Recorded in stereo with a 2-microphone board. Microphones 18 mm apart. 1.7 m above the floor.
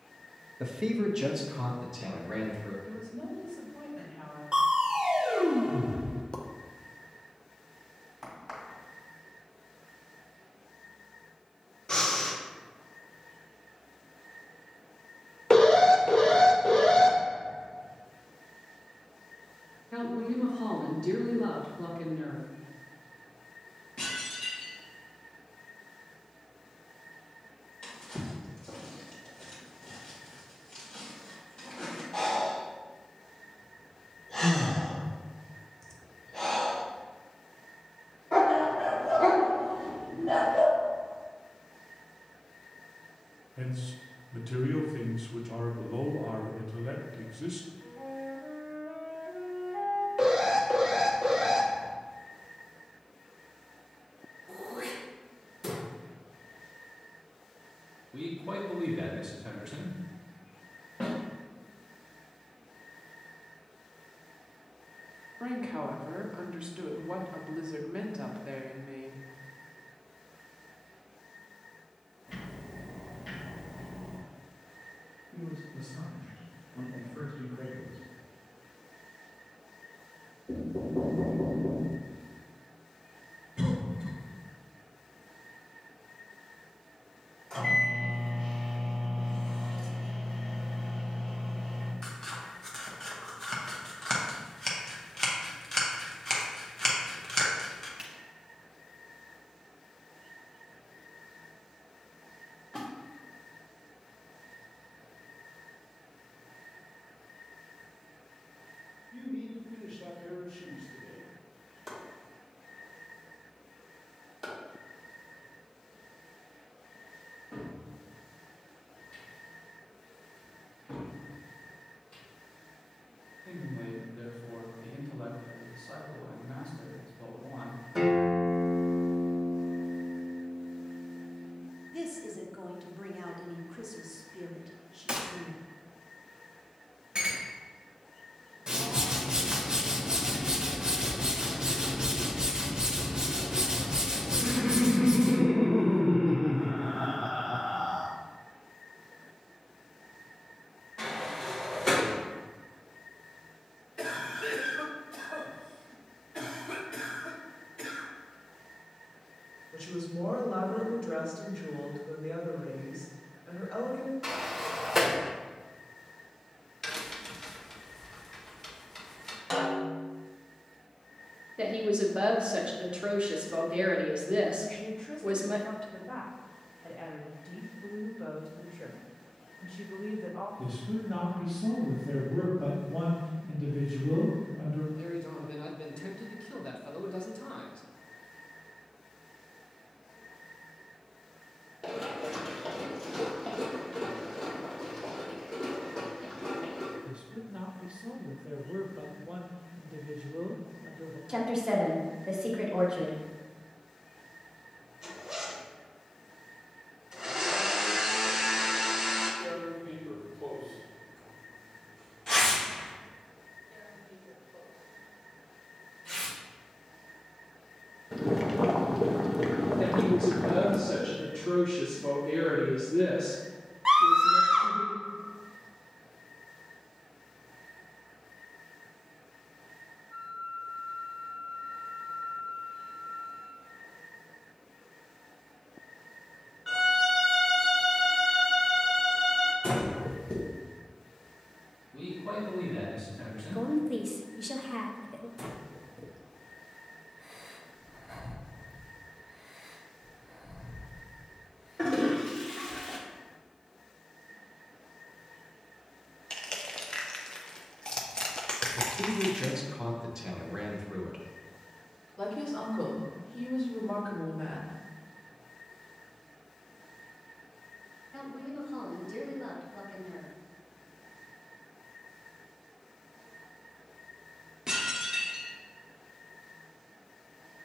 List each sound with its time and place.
0.6 s a man speaking: 20° right (ahead or behind), 0.5 m; by 2.7 s 15° right (ahead or behind), 1.5 m
2.8 s a woman speaking: 70° left (ahead or behind), 2 m
4.5 s crushing: 45° right (ahead or behind), 0.6 m
6.3 s a pop: 55° left (ahead or behind), 0.5 m
8.2 s a crack: 10° right (ahead or behind), 1.8 m
11.9 s breathing: 45° left (ahead or behind), 0.6 m
15.5 s an alarm: 45° left (ahead or behind), 0.6 m
19.9 s a woman speaking: 50° left (ahead or behind), 1.6 m
24.0 s dishes clattering: 65° left (ahead or behind), 1.6 m
27.8 s a drawer: 50° left (ahead or behind), 1.9 m
32.1 s breathing: 20° left (ahead or behind), 0.5 m
38.3 s a dog barking: 40° left (ahead or behind), 2 m
43.6 s a man speaking: 10° right (ahead or behind), 0.8 m
47.8 s a flute: 25° right (ahead or behind), 0.7 m
50.2 s an alarm: 15° right (ahead or behind), 0.8 m
54.5 s throat clearing: 20° right (ahead or behind), 1.5 m
58.1 s a man speaking: 15° right (ahead or behind), 0.7 m
61.0 s a snare drum: 75° left (ahead or behind), 1.6 m
65.4 s a woman speaking: 45° right (ahead or behind), 0.7 m
72.3 s ticking: 5° right (ahead or behind), 1.4 m
75.3 s a man speaking: 75° left (ahead or behind), 2 m
80.5 s knocking: 55° left (ahead or behind), 1.7 m
83.6 s a cough: 30° right (ahead or behind), 0.8 m
87.5 s a microwave: 65° left (ahead or behind), 1.7 m
92.0 s scissors: 25° left (ahead or behind), 0.8 m
98.0 s a finger snap: 45° right (ahead or behind), 1.4 m
102.7 s a splash: 45° left (ahead or behind), 1.1 m
109.1 s a man speaking: 65° left (ahead or behind), 2 m
111.9 s chopping: 15° left (ahead or behind), 1.6 m
117.5 s a cupboard door: 80° left, 1.8 m
123.5 s a man speaking: 60° left (ahead or behind), 1.5 m
128.0 s a guitar: 5° right (ahead or behind), 1.5 m
131.9 s a woman speaking: 5° right (ahead or behind), 0.7 m
135.1 s a gunshot: 45° right (ahead or behind), 0.6 m
137.2 s a clink: 40° right (ahead or behind), 1.3 m
138.7 s a whoosh: 50° right (ahead or behind), 0.8 m
144.4 s laughter: 35° left (ahead or behind), 0.5 m
151.0 s a sliding door: 25° left (ahead or behind), 1.0 m
154.0 s a cough: 40° left (ahead or behind), 1.3 m
159.7 s a woman speaking: 40° left (ahead or behind), 1.3 m
164.2 s a sliding door: 5° right (ahead or behind), 0.9 m
166.8 s a crack: 20° left (ahead or behind), 0.7 m
169.5 s a snare drum: 5° left (ahead or behind), 1.3 m
171.6 s a woman speaking: 65° right (ahead or behind), 0.7 m
174.6 s a woman speaking: 50° left (ahead or behind), 0.9 m
180.6 s a man speaking: 15° left (ahead or behind), 1.0 m
184.9 s a man speaking: 65° left (ahead or behind), 0.8 m
191.8 s running footsteps: centre (ahead or behind), 1.9 m; by 196.9 s 55° left (ahead or behind), 3 m
197.1 s a man speaking: 80° right, 0.6 m
201.3 s a woman speaking: 30° right (ahead or behind), 0.9 m
205.0 s a zipper: 35° right (ahead or behind), 0.9 m
207.1 s a blender: 30° right (ahead or behind), 1.7 m
209.4 s tearing paper: 55° left (ahead or behind), 2 m
213.7 s tearing paper: 60° left (ahead or behind), 1.8 m
218.1 s boiling: 5° left (ahead or behind), 0.5 m
219.8 s a woman speaking: 60° left (ahead or behind), 1.1 m
223.8 s a scream: 45° right (ahead or behind), 0.8 m
230.1 s a flute: 80° left, 2 m
236.7 s a violin: 5° left (ahead or behind), 0.5 m
239.6 s breathing: 70° left (ahead or behind), 0.6 m
241.9 s a man speaking: 50° left (ahead or behind), 1.8 m
243.5 s a woman speaking: 10° left (ahead or behind), 0.6 m
245.4 s breathing: 5° right (ahead or behind), 0.6 m
251.8 s a toilet flushing: 40° left (ahead or behind), 1.8 m
256.3 s crushing: 55° left (ahead or behind), 0.5 m
258.8 s a man speaking: 25° right (ahead or behind), 0.8 m
262.2 s a woman speaking: 70° left (ahead or behind), 1.5 m
268.1 s a woman speaking: 45° left (ahead or behind), 1.5 m
274.7 s dishes clattering: 25° right (ahead or behind), 0.9 m